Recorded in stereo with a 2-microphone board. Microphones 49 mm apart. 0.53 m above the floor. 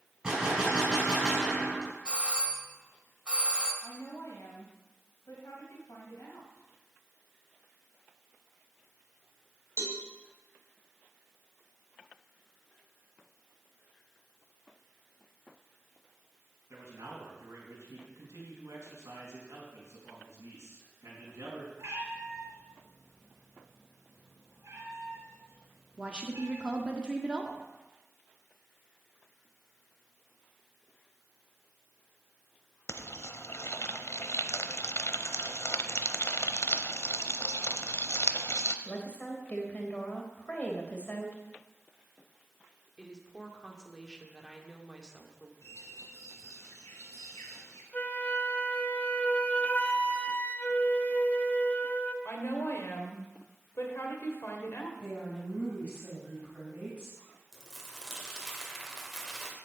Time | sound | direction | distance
0.2 | a gunshot | 20° right (ahead or behind) | 6 m
2.0 | a doorbell | 15° right (ahead or behind) | 2.5 m
3.8 | a woman speaking | 75° left (ahead or behind) | 3 m
9.8 | a cowbell | 55° left (ahead or behind) | 2.5 m
16.7 | a man speaking | 80° right | 4 m
21.8 | a cat meowing | 75° right (ahead or behind) | 4 m
26.0 | a woman speaking | 20° right (ahead or behind) | 1.1 m
32.9 | frying | 65° left (ahead or behind) | 0.7 m
38.9 | a woman speaking | 35° left (ahead or behind) | 3 m
43.0 | a woman speaking | 15° right (ahead or behind) | 1.6 m
45.6 | a bird | 70° left (ahead or behind) | 2.0 m
47.9 | a flute | 30° left (ahead or behind) | 1.1 m
52.2 | a woman speaking | 55° left (ahead or behind) | 2 m
55.0 | a woman speaking | 35° right (ahead or behind) | 4.5 m
57.5 | crumpling | 10° left (ahead or behind) | 2.5 m